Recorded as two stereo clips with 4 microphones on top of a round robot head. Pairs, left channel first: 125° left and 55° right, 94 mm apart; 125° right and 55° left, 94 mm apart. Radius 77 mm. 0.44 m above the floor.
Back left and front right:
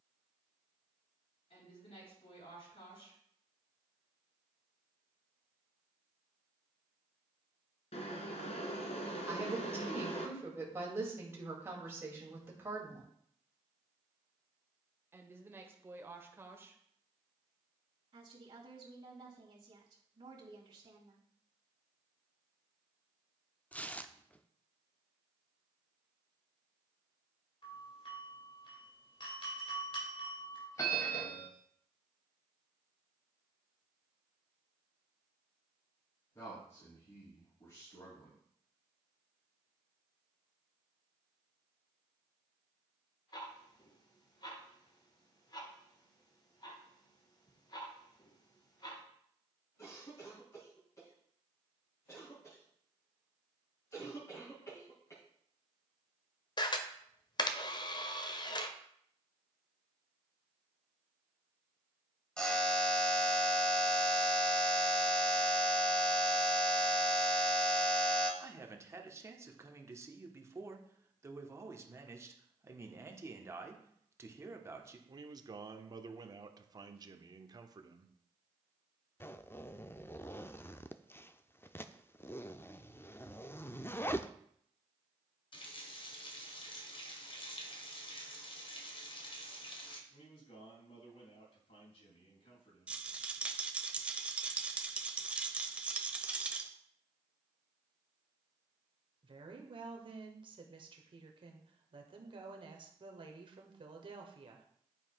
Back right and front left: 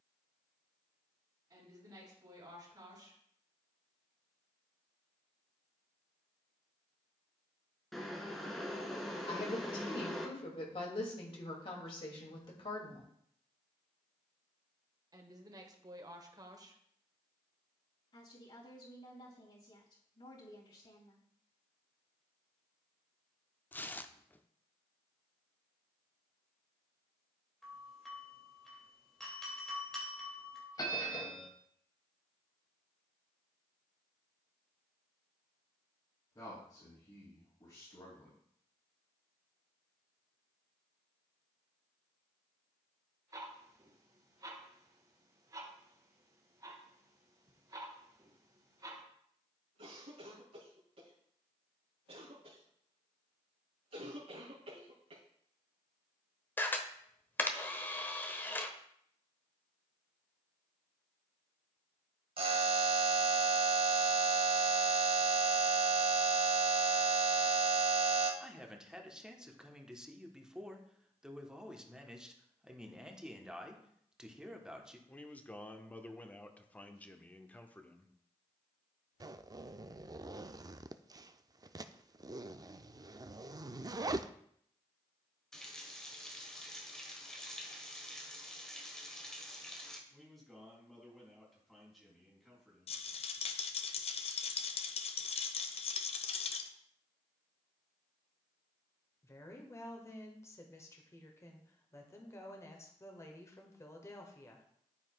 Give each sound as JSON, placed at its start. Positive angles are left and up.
{"t": 1.5, "sound": "a woman speaking", "azimuth_deg": 110, "distance_m": 5.0}
{"t": 7.9, "sound": "boiling", "azimuth_deg": 145, "distance_m": 1.5}
{"t": 9.3, "sound": "a woman speaking", "azimuth_deg": -115, "distance_m": 3.0}
{"t": 15.1, "sound": "a woman speaking", "azimuth_deg": 10, "distance_m": 1.7}
{"t": 18.1, "sound": "a woman speaking", "azimuth_deg": -100, "distance_m": 4.5}
{"t": 23.7, "sound": "tearing paper", "azimuth_deg": -175, "distance_m": 0.7}
{"t": 27.6, "sound": "a doorbell", "azimuth_deg": 150, "distance_m": 4.0}
{"t": 30.8, "sound": "a bell", "azimuth_deg": -175, "distance_m": 2.5}
{"t": 36.4, "sound": "a man speaking", "azimuth_deg": 180, "distance_m": 3.5}
{"t": 43.3, "sound": "ticking", "azimuth_deg": 95, "distance_m": 2.0}
{"t": 49.8, "sound": "a cough", "azimuth_deg": 70, "distance_m": 3.0}
{"t": 56.6, "sound": "a camera shutter", "azimuth_deg": 165, "distance_m": 1.0}
{"t": 62.4, "sound": "a buzzer", "azimuth_deg": 45, "distance_m": 1.9}
{"t": 68.4, "sound": "a man speaking", "azimuth_deg": -25, "distance_m": 1.4}
{"t": 75.1, "sound": "a man speaking", "azimuth_deg": -60, "distance_m": 1.1}
{"t": 79.2, "sound": "a zipper", "azimuth_deg": 70, "distance_m": 0.5}
{"t": 85.5, "sound": "a running tap", "azimuth_deg": 150, "distance_m": 1.7}
{"t": 90.1, "sound": "a man speaking", "azimuth_deg": 145, "distance_m": 4.0}
{"t": 92.9, "sound": "a rattle", "azimuth_deg": -130, "distance_m": 0.9}
{"t": 99.2, "sound": "a woman speaking", "azimuth_deg": -70, "distance_m": 1.5}